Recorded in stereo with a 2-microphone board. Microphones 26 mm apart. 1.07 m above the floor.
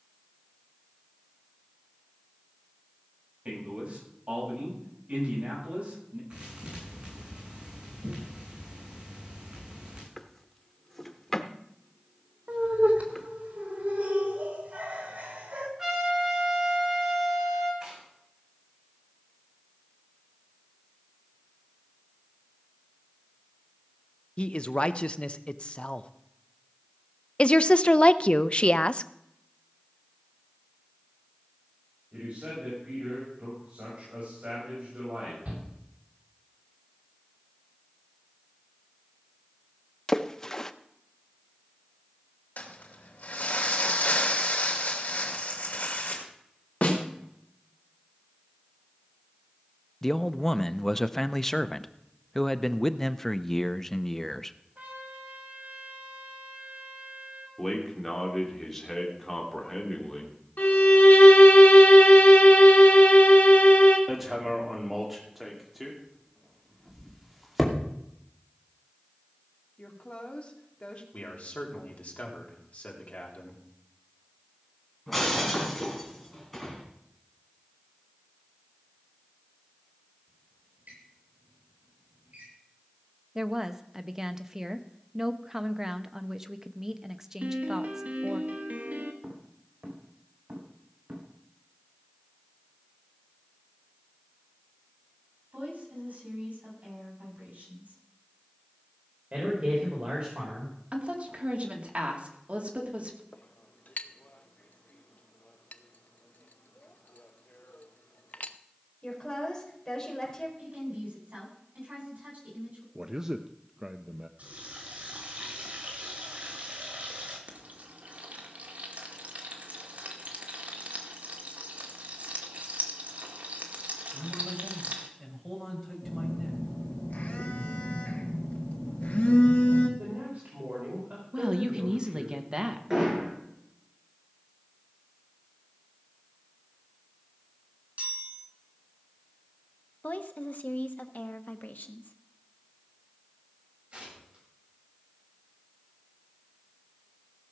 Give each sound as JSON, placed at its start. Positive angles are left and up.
{"t": 3.5, "sound": "a man speaking", "side_deg": -45, "distance_m": 7.5}
{"t": 6.3, "sound": "a thud", "side_deg": -35, "distance_m": 9.0}
{"t": 10.2, "sound": "a drawer", "side_deg": 15, "distance_m": 1.0}
{"t": 12.5, "sound": "laughter", "side_deg": -60, "distance_m": 3.5}
{"t": 15.8, "sound": "a trumpet", "side_deg": -15, "distance_m": 6.0}
{"t": 17.8, "sound": "tearing paper", "side_deg": -20, "distance_m": 6.5}
{"t": 24.4, "sound": "a man speaking", "side_deg": 40, "distance_m": 0.7}
{"t": 27.4, "sound": "a woman speaking", "side_deg": 40, "distance_m": 0.5}
{"t": 32.1, "sound": "a man speaking", "side_deg": -55, "distance_m": 6.5}
{"t": 35.5, "sound": "a shout", "side_deg": -60, "distance_m": 6.5}
{"t": 40.1, "sound": "a splash", "side_deg": 20, "distance_m": 0.6}
{"t": 42.6, "sound": "crumpling", "side_deg": 85, "distance_m": 2.5}
{"t": 46.8, "sound": "a snare drum", "side_deg": 55, "distance_m": 2.0}
{"t": 50.0, "sound": "a man speaking", "side_deg": 10, "distance_m": 0.5}
{"t": 54.8, "sound": "a trumpet", "side_deg": -70, "distance_m": 4.0}
{"t": 57.6, "sound": "a man speaking", "side_deg": 10, "distance_m": 2.5}
{"t": 60.6, "sound": "a violin", "side_deg": 85, "distance_m": 2.5}
{"t": 64.1, "sound": "hammering", "side_deg": -5, "distance_m": 2.5}
{"t": 69.8, "sound": "a woman speaking", "side_deg": 45, "distance_m": 2.5}
{"t": 71.1, "sound": "a man speaking", "side_deg": 60, "distance_m": 3.0}
{"t": 75.1, "sound": "breaking glass", "side_deg": 5, "distance_m": 4.5}
{"t": 80.3, "sound": "a squeak", "side_deg": -65, "distance_m": 8.0}
{"t": 83.3, "sound": "a woman speaking", "side_deg": -15, "distance_m": 0.9}
{"t": 87.4, "sound": "a piano", "side_deg": -70, "distance_m": 1.4}
{"t": 89.2, "sound": "footsteps", "side_deg": -65, "distance_m": 4.0}
{"t": 95.5, "sound": "a woman speaking", "side_deg": -70, "distance_m": 8.0}
{"t": 99.3, "sound": "a man speaking", "side_deg": -45, "distance_m": 3.5}
{"t": 100.9, "sound": "a woman speaking", "side_deg": -50, "distance_m": 2.5}
{"t": 103.3, "sound": "a clink", "side_deg": 65, "distance_m": 0.8}
{"t": 109.0, "sound": "a woman speaking", "side_deg": 20, "distance_m": 4.5}
{"t": 110.6, "sound": "a woman speaking", "side_deg": -65, "distance_m": 8.5}
{"t": 113.0, "sound": "a man speaking", "side_deg": -20, "distance_m": 0.6}
{"t": 114.4, "sound": "a running tap", "side_deg": -50, "distance_m": 3.5}
{"t": 117.5, "sound": "frying", "side_deg": -65, "distance_m": 1.8}
{"t": 124.1, "sound": "a man speaking", "side_deg": 10, "distance_m": 4.5}
{"t": 126.0, "sound": "a phone buzzing", "side_deg": 75, "distance_m": 2.0}
{"t": 130.0, "sound": "a woman speaking", "side_deg": -65, "distance_m": 3.0}
{"t": 131.3, "sound": "a woman speaking", "side_deg": -35, "distance_m": 1.3}
{"t": 132.9, "sound": "hammering", "side_deg": -20, "distance_m": 5.5}
{"t": 138.0, "sound": "a chime", "side_deg": -55, "distance_m": 7.5}
{"t": 140.0, "sound": "a woman speaking", "side_deg": 85, "distance_m": 1.1}
{"t": 143.9, "sound": "tearing paper", "side_deg": -45, "distance_m": 7.5}